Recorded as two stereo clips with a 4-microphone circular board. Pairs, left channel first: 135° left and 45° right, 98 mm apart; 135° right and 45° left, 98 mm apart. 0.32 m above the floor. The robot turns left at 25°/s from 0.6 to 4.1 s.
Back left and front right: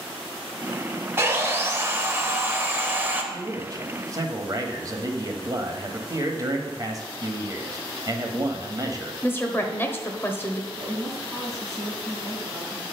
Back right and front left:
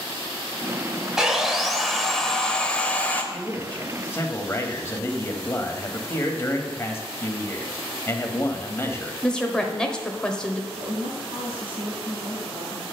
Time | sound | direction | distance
1.2 | sawing | 30° right | 1.0 m
3.3 | a man speaking | 60° right | 1.2 m
9.2 | a woman speaking | 155° left | 1.1 m
10.8 | a woman speaking | 50° left | 3 m